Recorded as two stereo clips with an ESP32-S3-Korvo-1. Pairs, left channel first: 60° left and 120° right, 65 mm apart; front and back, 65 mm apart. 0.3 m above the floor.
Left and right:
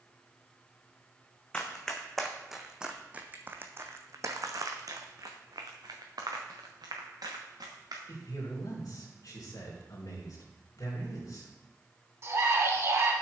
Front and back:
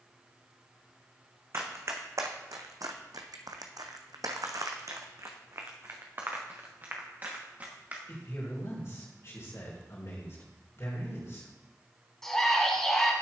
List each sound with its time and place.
1.5 s running footsteps: 135° left, 1.5 m; by 8.0 s 115° right, 3 m
8.1 s a man speaking: 45° left, 4 m
12.2 s a scream: 80° right, 2 m